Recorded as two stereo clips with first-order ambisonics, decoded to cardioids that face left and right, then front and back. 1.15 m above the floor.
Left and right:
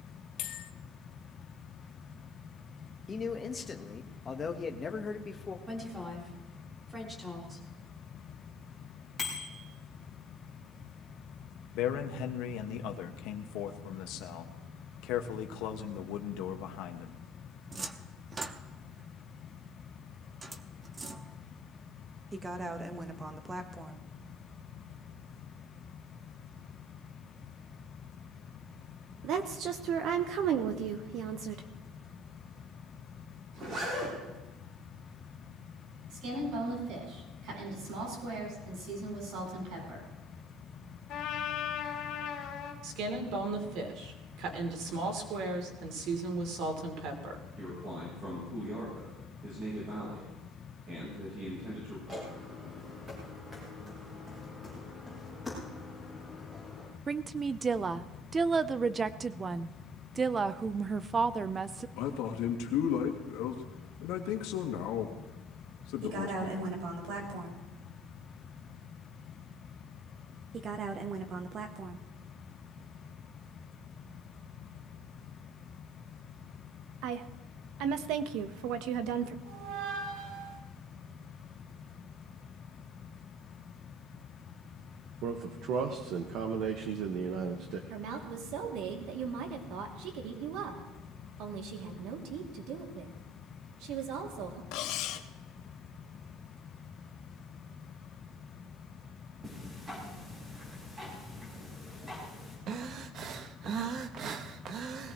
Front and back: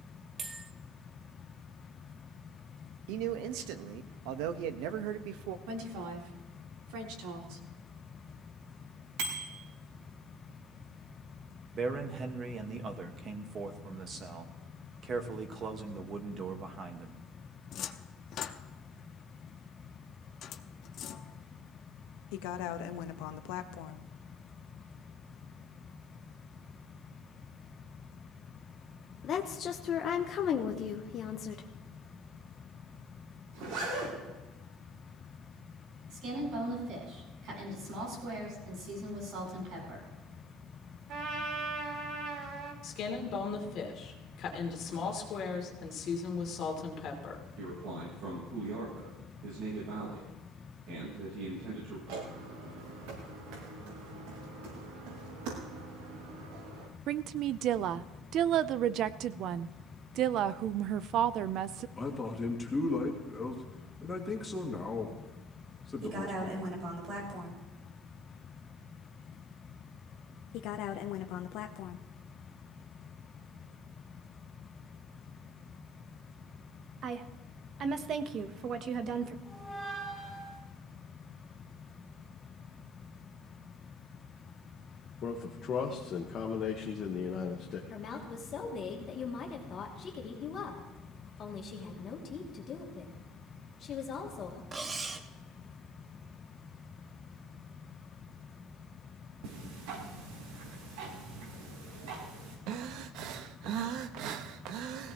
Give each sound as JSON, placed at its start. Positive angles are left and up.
{"t": 0.4, "sound": "a bell", "azimuth_deg": 110, "distance_m": 0.9}
{"t": 3.1, "sound": "a man speaking", "azimuth_deg": 160, "distance_m": 1.2}
{"t": 5.7, "sound": "a woman speaking", "azimuth_deg": -175, "distance_m": 3.5}
{"t": 9.2, "sound": "a bicycle bell", "azimuth_deg": 175, "distance_m": 5.0}
{"t": 11.7, "sound": "a man speaking", "azimuth_deg": 115, "distance_m": 1.5}
{"t": 17.7, "sound": "a cupboard door", "azimuth_deg": -20, "distance_m": 0.7}
{"t": 22.3, "sound": "a woman speaking", "azimuth_deg": -10, "distance_m": 1.1}
{"t": 29.2, "sound": "a woman speaking", "azimuth_deg": -50, "distance_m": 1.0}
{"t": 33.5, "sound": "a zipper", "azimuth_deg": -145, "distance_m": 8.5}
{"t": 36.1, "sound": "a woman speaking", "azimuth_deg": -135, "distance_m": 9.0}
{"t": 41.1, "sound": "a trumpet", "azimuth_deg": 130, "distance_m": 2.5}
{"t": 42.8, "sound": "a woman speaking", "azimuth_deg": -50, "distance_m": 3.0}
{"t": 47.6, "sound": "a man speaking", "azimuth_deg": -150, "distance_m": 9.5}
{"t": 52.1, "sound": "footsteps", "azimuth_deg": -165, "distance_m": 6.0}
{"t": 57.1, "sound": "a woman speaking", "azimuth_deg": -155, "distance_m": 0.5}
{"t": 62.0, "sound": "a man speaking", "azimuth_deg": 75, "distance_m": 2.0}
{"t": 66.0, "sound": "a woman speaking", "azimuth_deg": -125, "distance_m": 5.5}
{"t": 70.5, "sound": "a woman speaking", "azimuth_deg": -30, "distance_m": 0.8}
{"t": 77.0, "sound": "a woman speaking", "azimuth_deg": -120, "distance_m": 1.0}
{"t": 79.5, "sound": "a squeak", "azimuth_deg": -65, "distance_m": 7.5}
{"t": 85.2, "sound": "a man speaking", "azimuth_deg": -55, "distance_m": 1.3}
{"t": 87.9, "sound": "a woman speaking", "azimuth_deg": -55, "distance_m": 2.5}
{"t": 94.7, "sound": "cutlery clinking", "azimuth_deg": 110, "distance_m": 0.8}
{"t": 99.4, "sound": "ticking", "azimuth_deg": -170, "distance_m": 6.0}
{"t": 102.7, "sound": "breathing", "azimuth_deg": -145, "distance_m": 0.8}